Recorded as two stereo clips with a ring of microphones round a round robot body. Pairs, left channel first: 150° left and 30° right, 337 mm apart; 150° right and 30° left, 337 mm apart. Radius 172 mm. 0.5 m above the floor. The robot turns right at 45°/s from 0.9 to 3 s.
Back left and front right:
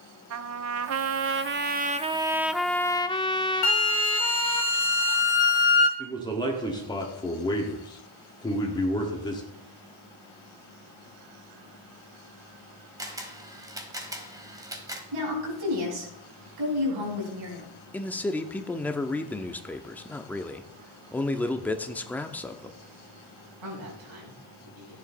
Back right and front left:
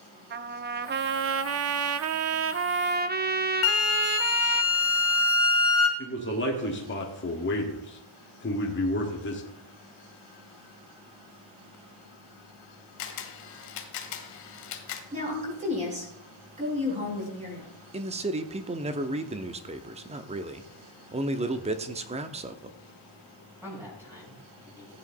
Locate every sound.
0.3 s a trumpet: 15° right, 0.5 m; by 4.6 s 80° left, 0.5 m
3.6 s a flute: 160° left, 1.3 m
6.0 s a man speaking: 145° right, 1.5 m
13.0 s a camera shutter: 110° right, 1.4 m
15.1 s a woman speaking: 40° right, 5 m
17.9 s a man speaking: 70° left, 0.8 m
23.6 s a man speaking: 55° right, 5 m